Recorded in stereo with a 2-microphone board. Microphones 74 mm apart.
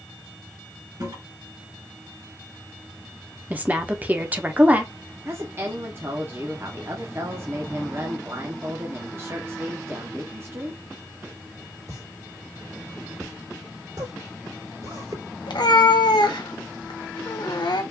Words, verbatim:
Miss Mapp appeared to recollect. Hasn't anyone told you how the other fellows made him run blindfolded in shirt sleeves down Beacon Street?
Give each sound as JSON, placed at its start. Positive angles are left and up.
{"t": 1.0, "sound": "a toilet flushing", "side_deg": -65, "distance_m": 2.5}
{"t": 3.5, "sound": "a woman speaking", "side_deg": -25, "distance_m": 0.7}
{"t": 5.2, "sound": "a woman speaking", "side_deg": -35, "distance_m": 0.8}
{"t": 11.9, "sound": "a pop", "side_deg": -60, "distance_m": 2.5}
{"t": 15.5, "sound": "a cat meowing", "side_deg": 80, "distance_m": 0.7}